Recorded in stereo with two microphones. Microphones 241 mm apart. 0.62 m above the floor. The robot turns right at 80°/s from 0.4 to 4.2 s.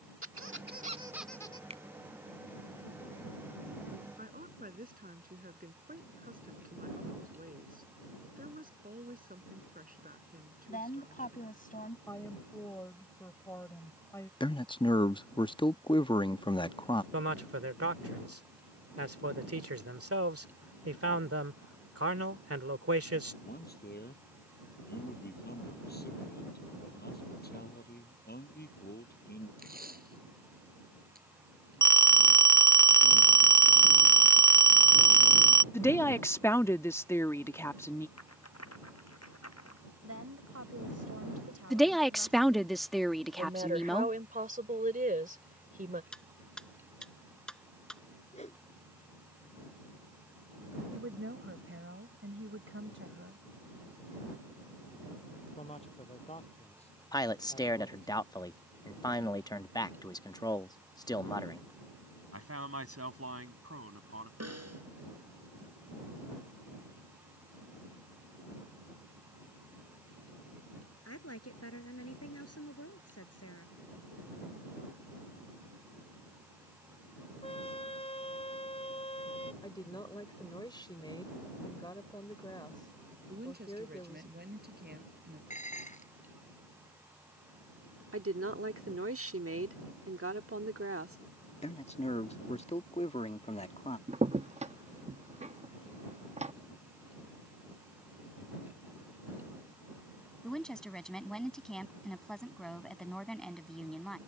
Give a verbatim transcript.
I ought by this time to have been quite accustomed to my father's ways. There was always something fresh about him to Then the populace stormed. I implored for pardon. I... Ernest's nerves were still quivering from that crime. So much for their doctrines. As for the teachers themselves, he found them carnal and loquacious. Once there, you would become the recipient of hospitality only told in... The day I expounded this theory to Captain Ne- Then the populace stormed the tower. The day I expounded this theory to Captain Nemo. No matter how impossible it is, he must... He would know her peril, and he would come to her. So much for their doctrines. Pilot stared at her doubtfully, and finally turned back to his controls, still muttering. I found myself lying prone upon a... I'd like it better than anything else in the world, said Sarah. I did not like the noise she made and got up on the grass. The Winchester Regiment went into camp and... I did not like the noise she made and got up on the grass. Ernest's nerves were still quivering from that crime. The Winchester Regiment went into camp in a pleasant grove at the northern end of the Union line.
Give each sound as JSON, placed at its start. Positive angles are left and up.
{"t": 0.2, "sound": "a squeak", "azimuth_deg": -70}
{"t": 1.7, "sound": "a finger snap", "side_deg": -25}
{"t": 4.2, "sound": "a woman speaking", "side_deg": -35}
{"t": 10.7, "sound": "a woman speaking", "side_deg": 35}
{"t": 12.1, "sound": "a woman speaking", "side_deg": 10}
{"t": 14.4, "sound": "a man speaking", "side_deg": 20}
{"t": 17.1, "sound": "a man speaking", "side_deg": -65}
{"t": 23.4, "sound": "a man speaking", "side_deg": 40}
{"t": 29.6, "sound": "tape being pulled", "side_deg": -35}
{"t": 31.8, "sound": "a phone ringing", "side_deg": 10}
{"t": 35.7, "sound": "a woman speaking", "side_deg": 10}
{"t": 38.2, "sound": "a rattle", "side_deg": 80}
{"t": 40.0, "sound": "a woman speaking", "side_deg": -75}
{"t": 41.7, "sound": "a woman speaking", "side_deg": 0}
{"t": 43.4, "sound": "a woman speaking", "side_deg": -35}
{"t": 46.1, "sound": "cutlery clinking", "side_deg": 5}
{"t": 48.3, "sound": "a whoosh", "side_deg": 25}
{"t": 50.9, "sound": "a woman speaking", "side_deg": -55}
{"t": 55.6, "sound": "a man speaking", "side_deg": 25}
{"t": 57.1, "sound": "a man speaking", "side_deg": 15}
{"t": 62.3, "sound": "a man speaking", "side_deg": -70}
{"t": 64.4, "sound": "a snare drum", "side_deg": -80}
{"t": 71.0, "sound": "a woman speaking", "side_deg": 75}
{"t": 77.4, "sound": "a trumpet", "side_deg": 25}
{"t": 79.6, "sound": "a woman speaking", "side_deg": 15}
{"t": 83.3, "sound": "a woman speaking", "side_deg": -40}
{"t": 85.5, "sound": "dishes clattering", "side_deg": 30}
{"t": 88.1, "sound": "a woman speaking", "side_deg": -60}
{"t": 91.6, "sound": "a man speaking", "side_deg": 25}
{"t": 94.1, "sound": "a crack", "side_deg": -25}
{"t": 100.4, "sound": "a woman speaking", "side_deg": 0}